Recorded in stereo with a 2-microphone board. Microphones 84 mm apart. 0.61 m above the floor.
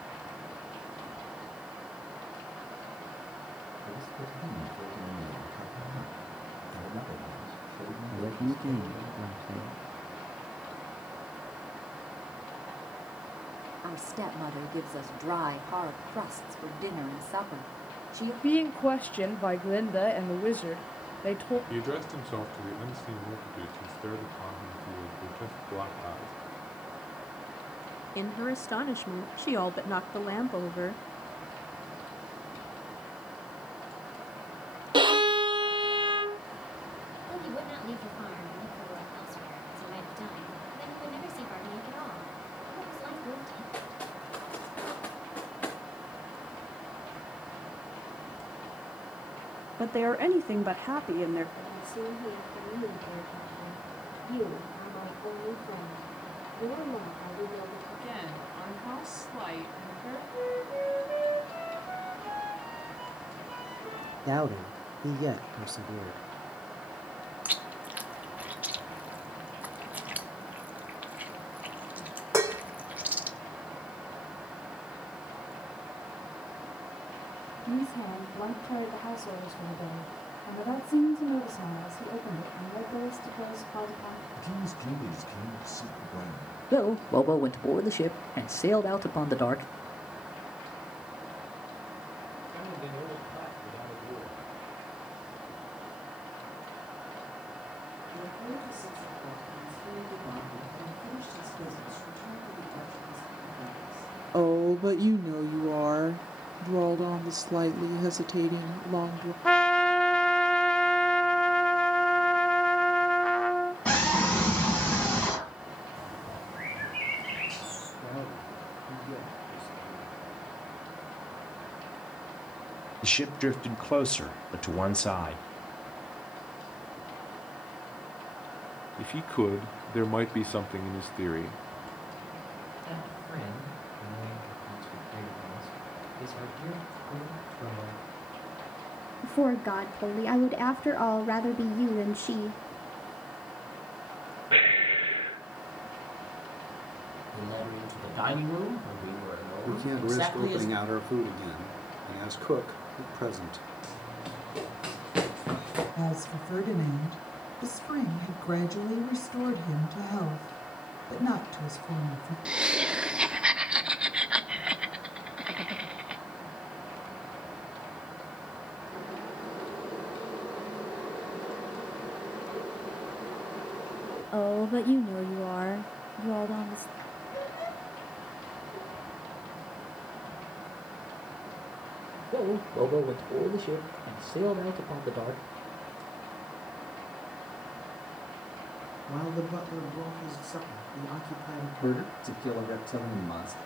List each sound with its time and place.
3.9 s a man speaking: 55° right (ahead or behind), 3.5 m
8.1 s a man speaking: 30° right (ahead or behind), 0.8 m
13.8 s a woman speaking: 40° right (ahead or behind), 1.4 m
18.4 s a woman speaking: 20° left (ahead or behind), 0.8 m
21.7 s a man speaking: centre (ahead or behind), 1.6 m
28.1 s a woman speaking: 35° left (ahead or behind), 0.7 m
34.9 s a violin: 65° right (ahead or behind), 0.6 m
37.3 s a woman speaking: 5° left (ahead or behind), 4 m
43.7 s footsteps: 15° left (ahead or behind), 6.5 m; by 45.8 s 20° left (ahead or behind), 5.5 m
49.8 s a woman speaking: 30° right (ahead or behind), 0.9 m
51.5 s a woman speaking: 80° left, 5 m
57.9 s a woman speaking: 5° right (ahead or behind), 4 m
60.3 s a flute: 5° right (ahead or behind), 5.5 m
64.2 s a man speaking: 50° right (ahead or behind), 1.0 m
67.5 s chewing: 20° right (ahead or behind), 0.9 m
72.3 s dishes clattering: 30° right (ahead or behind), 1.5 m
77.7 s a woman speaking: 50° left (ahead or behind), 3.5 m
84.3 s a man speaking: 40° left (ahead or behind), 3.5 m
86.7 s a man speaking: 35° left (ahead or behind), 1.0 m
92.5 s a man speaking: 10° right (ahead or behind), 9.5 m
98.1 s a woman speaking: 25° right (ahead or behind), 8.5 m
104.3 s a woman speaking: 45° right (ahead or behind), 0.8 m
109.4 s a trumpet: 10° left (ahead or behind), 0.7 m
113.8 s a scream: 10° left (ahead or behind), 6 m
116.0 s a bird: 5° left (ahead or behind), 6 m
118.0 s a man speaking: 75° left (ahead or behind), 5 m
123.0 s a man speaking: 10° left (ahead or behind), 1.2 m
129.0 s a man speaking: 15° left (ahead or behind), 0.8 m
132.8 s a man speaking: 10° right (ahead or behind), 8 m
139.2 s a woman speaking: 30° left (ahead or behind), 1.0 m
144.5 s breathing: 80° right, 1.1 m
147.3 s a man speaking: 40° right (ahead or behind), 4.5 m
149.7 s a man speaking: 50° right (ahead or behind), 1.6 m
153.8 s running footsteps: 5° right (ahead or behind), 6.5 m; by 155.9 s 15° right (ahead or behind), 5.5 m
156.0 s a woman speaking: 45° left (ahead or behind), 4.5 m
162.4 s laughter: 10° right (ahead or behind), 0.6 m
168.9 s boiling: 15° right (ahead or behind), 8.5 m
174.3 s a woman speaking: 20° left (ahead or behind), 0.5 m
177.0 s a squeak: 40° left (ahead or behind), 4 m
182.3 s a man speaking: 65° right (ahead or behind), 1.7 m
189.1 s a man speaking: centre (ahead or behind), 7 m
191.8 s a man speaking: 70° left (ahead or behind), 4.5 m